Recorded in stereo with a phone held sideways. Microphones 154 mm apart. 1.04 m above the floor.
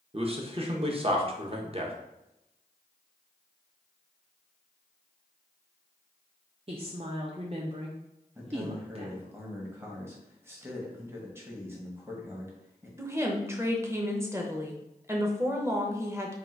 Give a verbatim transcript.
It was sufficiently soft to prevent death. He smiled, remembering. Until a herd of armored cars stood under the trees in the courtyard. To him, trade came in steadily, and before long he had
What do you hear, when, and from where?
0.1 s a man speaking: 35° right (ahead or behind), 0.8 m
6.7 s a woman speaking: 35° right (ahead or behind), 0.6 m
8.3 s a man speaking: 15° right (ahead or behind), 1.2 m
13.0 s a woman speaking: 15° right (ahead or behind), 0.8 m